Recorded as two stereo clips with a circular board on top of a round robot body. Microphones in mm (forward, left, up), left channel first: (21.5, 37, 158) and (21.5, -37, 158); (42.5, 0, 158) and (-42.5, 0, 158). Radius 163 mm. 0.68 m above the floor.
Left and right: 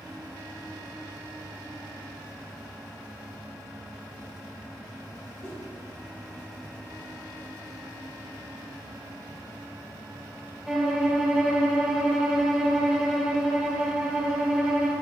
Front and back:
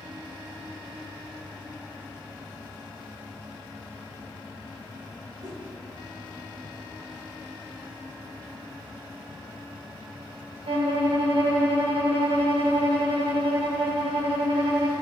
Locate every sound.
5.4 s a whoosh: 145° left, 5.5 m
10.7 s a violin: 175° right, 2.5 m